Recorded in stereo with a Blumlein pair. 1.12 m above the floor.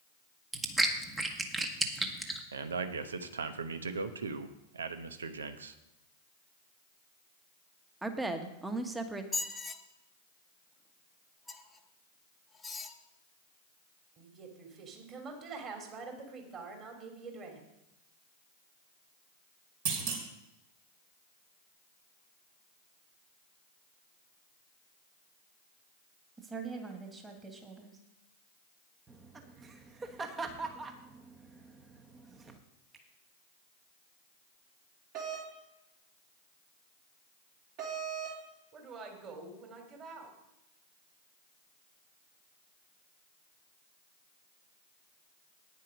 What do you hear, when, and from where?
0.5 s chewing: 10° right, 1.2 m
2.5 s a man speaking: 70° right, 0.9 m
8.0 s a woman speaking: 10° right, 1.3 m
9.3 s a squeak: 10° left, 1.0 m
14.2 s a woman speaking: 30° right, 3 m
19.9 s a clunk: 50° right, 2.5 m
26.4 s a woman speaking: 15° right, 2 m
29.1 s laughter: 20° right, 1.2 m
32.9 s a finger snap: 20° right, 2.5 m
35.1 s a doorbell: 45° right, 3 m
38.7 s a woman speaking: 30° right, 3 m